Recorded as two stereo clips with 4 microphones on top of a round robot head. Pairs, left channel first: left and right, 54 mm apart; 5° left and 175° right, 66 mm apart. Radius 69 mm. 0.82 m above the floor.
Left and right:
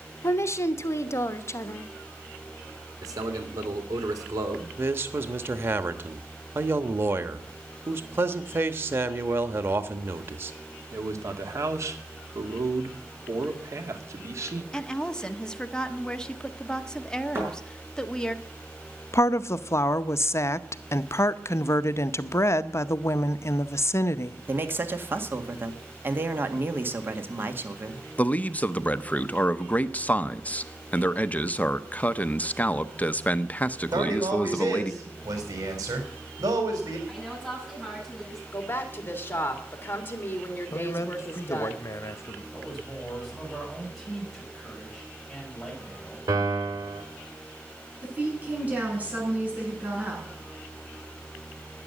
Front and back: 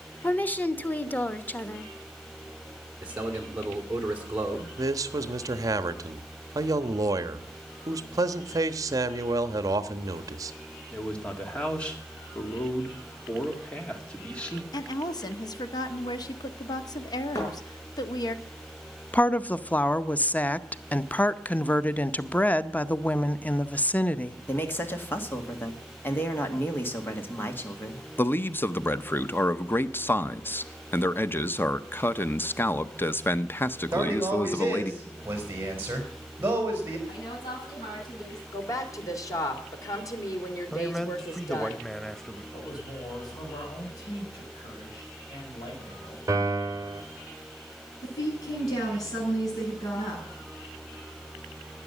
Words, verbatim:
Permission to adore each other. This elegant little odorous globe. This was Mister Hamerton, a young lawyer, whose pleasant face Samuel had often noticed. There was not a house, a road, or a path to be seen. And Allison has forgotten where she put the box of arrows that we are... Part of the flour was sacked and part converted into bread by the women in the vicinity. They make such a fuss over them, and they are not nearly so bright as my children. The leaves of the breadfruit are of great size, and their edges are cut and scalloped as fantastically as those of a lady. Was the answer. Though is the... I know it's awfully hard to lose. Go back to the shop, but come to me when your day's work is done. The white man after we was wars of our own team took courage and lightning. The feed came down as suddenly as they had gone up.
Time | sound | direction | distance
0.2 | a woman speaking | 65° left | 1.3 m
3.0 | a man speaking | 105° right | 2.5 m
4.8 | a man speaking | 140° right | 1.1 m
10.9 | a man speaking | 65° right | 2.5 m
14.7 | a woman speaking | 15° left | 1.3 m
17.4 | a thud | 45° right | 6.5 m
19.1 | a woman speaking | 70° left | 0.8 m
24.5 | a man speaking | 45° right | 1.9 m
28.2 | a man speaking | 40° left | 0.9 m
33.9 | a man speaking | 110° right | 4 m
37.1 | a woman speaking | 5° right | 8.5 m
38.5 | a woman speaking | 40° left | 3 m
40.7 | a man speaking | 90° left | 1.1 m
42.5 | a man speaking | straight ahead | 6 m
46.3 | a piano | 120° right | 2.0 m
48.0 | a woman speaking | 30° right | 8.5 m